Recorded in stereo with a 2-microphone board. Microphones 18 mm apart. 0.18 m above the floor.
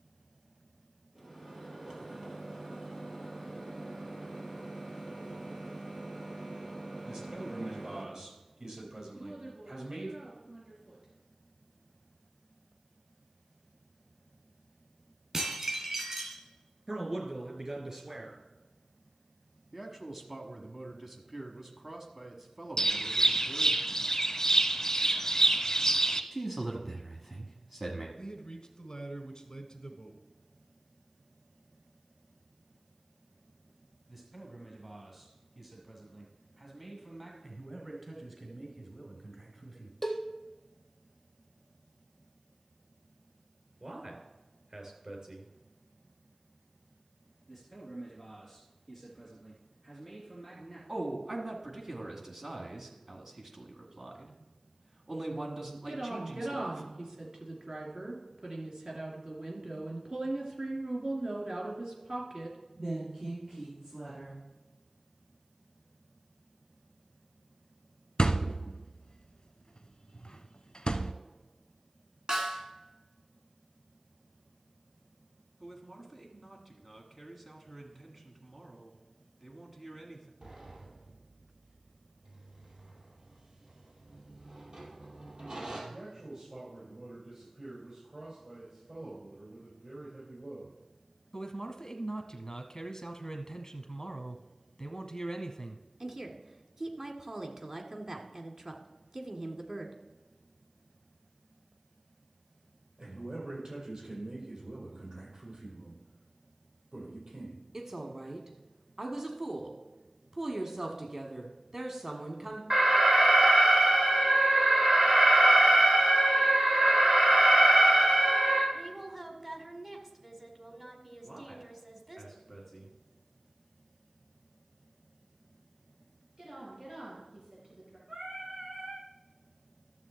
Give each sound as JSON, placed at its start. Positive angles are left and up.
{"t": 1.1, "sound": "a microwave", "side_deg": -30, "distance_m": 3.0}
{"t": 7.0, "sound": "a man speaking", "side_deg": -55, "distance_m": 4.5}
{"t": 9.1, "sound": "a woman speaking", "side_deg": -65, "distance_m": 3.0}
{"t": 15.3, "sound": "dishes clattering", "side_deg": -35, "distance_m": 2.5}
{"t": 16.9, "sound": "a man speaking", "side_deg": -35, "distance_m": 3.5}
{"t": 19.7, "sound": "a man speaking", "side_deg": -20, "distance_m": 1.2}
{"t": 22.8, "sound": "a bird", "side_deg": 30, "distance_m": 0.7}
{"t": 26.3, "sound": "a man speaking", "side_deg": -10, "distance_m": 1.1}
{"t": 28.2, "sound": "a man speaking", "side_deg": 35, "distance_m": 1.4}
{"t": 34.1, "sound": "a man speaking", "side_deg": -10, "distance_m": 1.7}
{"t": 37.4, "sound": "a man speaking", "side_deg": -20, "distance_m": 1.6}
{"t": 40.0, "sound": "a cowbell", "side_deg": 10, "distance_m": 1.4}
{"t": 43.8, "sound": "a man speaking", "side_deg": -55, "distance_m": 2.5}
{"t": 47.5, "sound": "a man speaking", "side_deg": -15, "distance_m": 2.5}
{"t": 50.9, "sound": "a man speaking", "side_deg": -30, "distance_m": 1.8}
{"t": 55.9, "sound": "a woman speaking", "side_deg": -60, "distance_m": 3.0}
{"t": 62.8, "sound": "a woman speaking", "side_deg": -70, "distance_m": 4.0}
{"t": 68.2, "sound": "a thud", "side_deg": 55, "distance_m": 0.7}
{"t": 72.3, "sound": "a snare drum", "side_deg": -50, "distance_m": 1.5}
{"t": 75.6, "sound": "a man speaking", "side_deg": -10, "distance_m": 1.8}
{"t": 80.4, "sound": "a sliding door", "side_deg": -65, "distance_m": 2.5}
{"t": 85.9, "sound": "a man speaking", "side_deg": -60, "distance_m": 5.0}
{"t": 91.3, "sound": "a man speaking", "side_deg": 30, "distance_m": 1.1}
{"t": 96.0, "sound": "a woman speaking", "side_deg": -35, "distance_m": 1.3}
{"t": 103.0, "sound": "a man speaking", "side_deg": -65, "distance_m": 5.5}
{"t": 107.7, "sound": "a woman speaking", "side_deg": -30, "distance_m": 1.3}
{"t": 112.7, "sound": "an alarm", "side_deg": -65, "distance_m": 5.0}
{"t": 118.7, "sound": "a woman speaking", "side_deg": -20, "distance_m": 1.6}
{"t": 121.2, "sound": "a man speaking", "side_deg": 5, "distance_m": 2.0}
{"t": 126.4, "sound": "a woman speaking", "side_deg": -40, "distance_m": 4.0}
{"t": 128.1, "sound": "singing", "side_deg": -85, "distance_m": 4.0}